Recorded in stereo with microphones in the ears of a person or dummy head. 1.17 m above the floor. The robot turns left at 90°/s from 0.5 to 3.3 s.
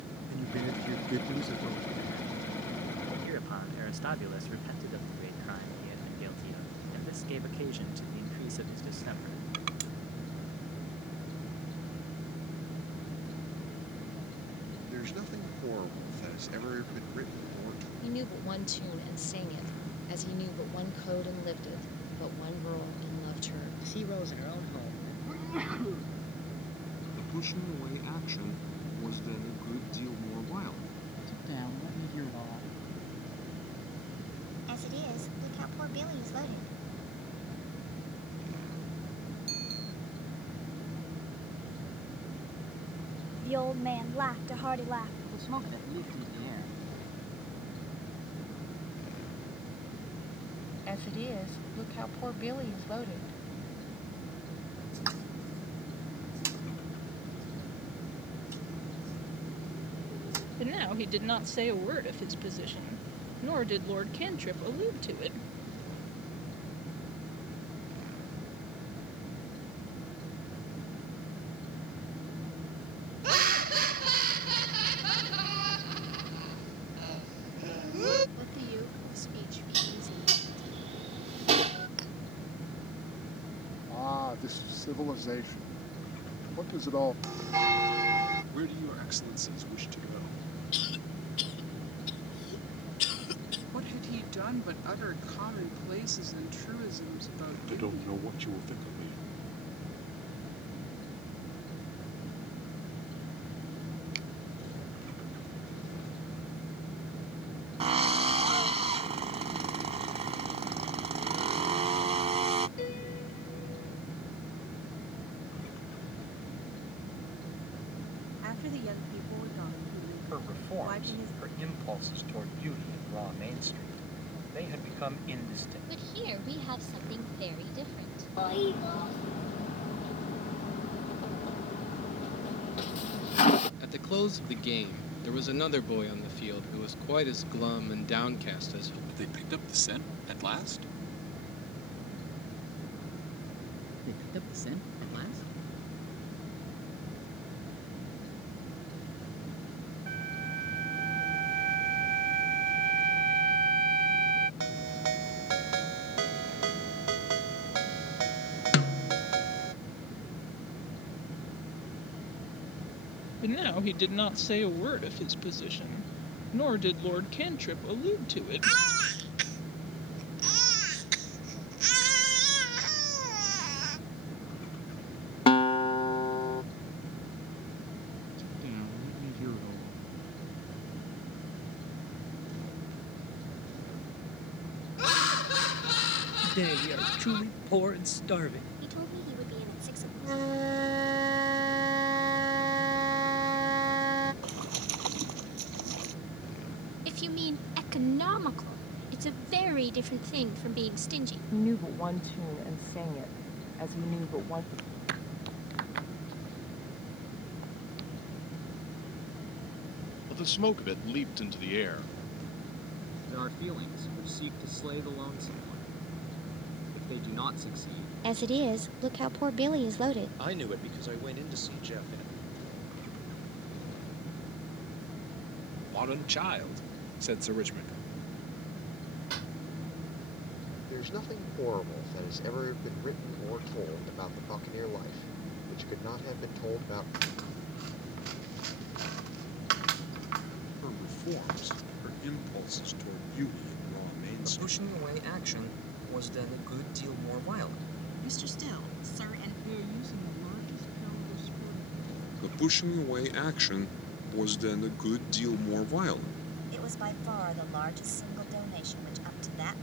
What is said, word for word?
And you penetrate Beatrice at all. Hereupon Aristobulus repented of the great crime he had been guilty of, and this gave occasion to the increase of his distemper. There's nothing horrible that has ever been written or told. He knew but one tune and sang it, as he knew but one code and lived it, but one girl and loved her. She rose in her own home. The pushing away action was then a good deal more violent. Sit down, let me hear it all. As it is, look how poor Billy is loaded. The old man laughed a hearty laugh. The smoke that leaped into the air. As it is, look how poor Billy is loaded. And now he did not say a word of his position, nor did Lord Cantrip allude to it. Let the yoke of speech be easy. Ah, this civilization. What does it all... Where do your excellencies wish to go? What had he done but utter commonplaces and truisms about I don't know what you will think of me. After the young people were gone, her reforms, her impulses toward beauty in raw Main Street, they had become indistinct. But here we have something very different. Oy. At the close of the game, there was another boy on the field who was quite as glum and downcast as... Have they picked up the scent at last? They picked up the scent at last? But now he did not say a word of his position, nor did Lord Cantrip allude to it. Today we are truly poor and starving. He told me he would be in at six o'clock. If you mean economical, it's a very different thing from being stingy. He knew but one tune and sang it, as he knew but one... Well, the smoke of it leaped into the air. There are feelings which seek to slay the lonesome one. If they do not succeed... As it is, look how poor Billy is loaded. I knew it because I went in to see Jeff in it. Modern child, said Sir Richmond. There's nothing horrible that has ever been written or told about the buccaneer life, which could not have been told about her reforms, her impulses toward beauty in raw Main Street. Pushing away action was then a good deal more violent. Mister Still, sir, and they are using the largest caliber sport. The pushing away action was then a good deal more violent. It was by far the largest single donation which up to that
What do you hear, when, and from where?
0.3 s a man speaking: 100° right; by 2.3 s 100° left
3.2 s a man speaking: 75° right (ahead or behind); by 9.4 s 70° right (ahead or behind)
9.5 s crushing: 50° right (ahead or behind)
14.9 s a man speaking: 50° right (ahead or behind)
18.0 s a woman speaking: 40° left (ahead or behind)
23.8 s a man speaking: 35° left (ahead or behind)
25.3 s a sneeze: 10° right (ahead or behind)
27.2 s a man speaking: 15° left (ahead or behind)
31.3 s a man speaking: 20° left (ahead or behind)
34.7 s a woman speaking: 75° right (ahead or behind)
39.5 s a bicycle bell: 35° right (ahead or behind)
43.4 s a woman speaking: 10° right (ahead or behind)
45.2 s a man speaking: 20° right (ahead or behind)
50.9 s a woman speaking: 5° left (ahead or behind)
54.9 s a pop: 20° right (ahead or behind)
60.6 s a woman speaking: 35° right (ahead or behind)
73.2 s laughter: 50° right (ahead or behind)
78.4 s a woman speaking: 70° right (ahead or behind)
79.7 s dishes clattering: 40° right (ahead or behind)
82.0 s a clink: 55° right (ahead or behind)
83.9 s a man speaking: 20° left (ahead or behind)
87.2 s a bell: 20° right (ahead or behind)
88.5 s a man speaking: 75° right (ahead or behind)
90.7 s a cough: 70° left (ahead or behind)
93.7 s a woman speaking: 80° right
97.7 s a man speaking: 30° right (ahead or behind)
104.2 s a finger snap: 60° right (ahead or behind)
107.8 s a drill: 25° right (ahead or behind)
112.8 s a piano: 40° left (ahead or behind)
118.4 s a woman speaking: 65° right (ahead or behind)
120.3 s a man speaking: 15° right (ahead or behind)
125.9 s a woman speaking: 30° right (ahead or behind)
128.4 s a toilet flushing: 35° left (ahead or behind)
133.8 s a man speaking: 55° left (ahead or behind)
139.1 s a man speaking: 65° right (ahead or behind)
144.0 s a man speaking: 55° right (ahead or behind)
150.1 s a flute: 45° right (ahead or behind)
154.6 s a ringtone: 75° right (ahead or behind)
158.7 s a snare drum: 45° left (ahead or behind)
163.4 s a woman speaking: 35° left (ahead or behind)
168.6 s a baby crying: 65° right (ahead or behind)
175.5 s a guitar: 35° left (ahead or behind)
178.4 s a man speaking: 50° right (ahead or behind)
185.0 s laughter: 60° left (ahead or behind)
186.4 s a man speaking: 60° left (ahead or behind)
188.8 s a woman speaking: 80° right
190.2 s a flute: 25° right (ahead or behind)
194.4 s a splash: 80° right
197.1 s a woman speaking: 75° right (ahead or behind)
201.5 s a woman speaking: 15° left (ahead or behind)
204.7 s footsteps: 60° right (ahead or behind)
210.3 s a man speaking: 45° left (ahead or behind)
213.3 s a man speaking: 20° right (ahead or behind)
218.2 s a woman speaking: 20° right (ahead or behind)
220.4 s a man speaking: 35° right (ahead or behind)
225.9 s a man speaking: 50° right (ahead or behind)
229.3 s a pop: 55° right (ahead or behind)
230.9 s a man speaking: 25° left (ahead or behind)
237.1 s scissors: 60° right (ahead or behind)
240.8 s a man speaking: 45° left (ahead or behind)
244.4 s a man speaking: 90° right
248.2 s a woman speaking: 80° right
249.6 s a woman speaking: 65° right (ahead or behind)
252.4 s a man speaking: 50° left (ahead or behind)
256.7 s a woman speaking: 65° right (ahead or behind)